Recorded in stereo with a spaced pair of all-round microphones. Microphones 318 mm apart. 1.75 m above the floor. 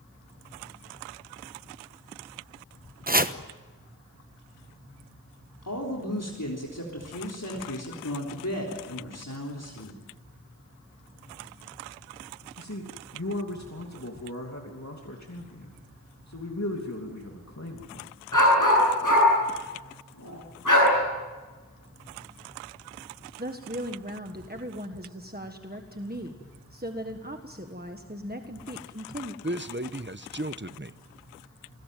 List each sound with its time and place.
3.1 s chopping: 30° right (ahead or behind), 0.9 m
5.6 s a woman speaking: 80° left, 3.5 m
12.6 s a man speaking: 60° left (ahead or behind), 3 m
18.3 s a dog barking: 75° left (ahead or behind), 10 m
23.4 s a woman speaking: 30° right (ahead or behind), 1.5 m
29.4 s a man speaking: 35° right (ahead or behind), 0.8 m